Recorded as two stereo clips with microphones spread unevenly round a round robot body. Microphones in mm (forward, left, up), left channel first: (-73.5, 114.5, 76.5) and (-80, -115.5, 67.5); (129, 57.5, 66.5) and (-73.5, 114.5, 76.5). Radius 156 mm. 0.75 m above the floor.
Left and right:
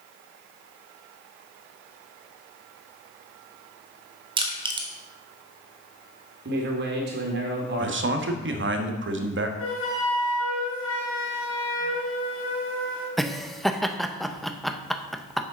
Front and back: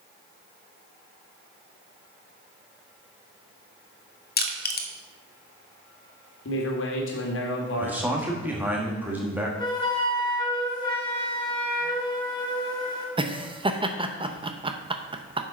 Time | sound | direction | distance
4.4 | crushing | 30° right | 1.1 m
6.5 | a man speaking | 45° right | 2.0 m
7.8 | a man speaking | 110° right | 1.3 m
9.6 | a flute | 50° left | 3.5 m
13.2 | laughter | 175° right | 0.8 m